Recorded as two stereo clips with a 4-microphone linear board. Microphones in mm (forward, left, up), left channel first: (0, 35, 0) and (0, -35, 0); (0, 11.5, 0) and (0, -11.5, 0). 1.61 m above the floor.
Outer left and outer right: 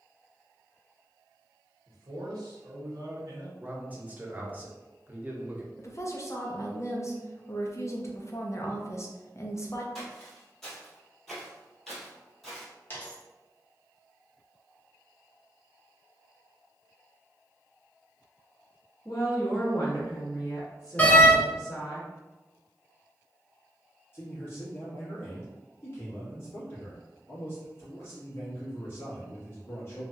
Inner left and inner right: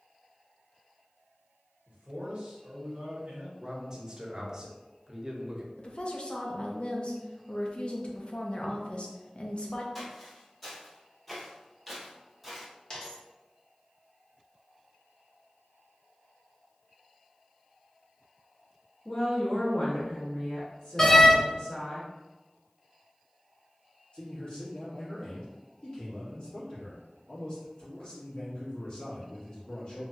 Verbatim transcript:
Forest, are we not again? Robinson stood opposite, but he didn't look at me. The professor saw that my limbs were refusing to perform their office, and in spite... Well, you're a wonder, Henriette, said I with a sigh. Seeing her sitting down by her aunt, he came up and spoke to her, almost thrusting Vancouver aside with his broad shoulders.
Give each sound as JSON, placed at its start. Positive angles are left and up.
{"t": 1.9, "sound": "a man speaking", "side_deg": -65, "distance_m": 1.0}
{"t": 3.6, "sound": "a man speaking", "side_deg": -20, "distance_m": 0.8}
{"t": 5.8, "sound": "a woman speaking", "side_deg": 40, "distance_m": 0.5}
{"t": 9.9, "sound": "footsteps", "side_deg": 5, "distance_m": 1.7}
{"t": 12.9, "sound": "a dropped coin", "side_deg": 25, "distance_m": 1.2}
{"t": 19.1, "sound": "a woman speaking", "side_deg": 45, "distance_m": 1.5}
{"t": 21.0, "sound": "a door slam", "side_deg": 20, "distance_m": 0.6}
{"t": 24.1, "sound": "a man speaking", "side_deg": 35, "distance_m": 1.7}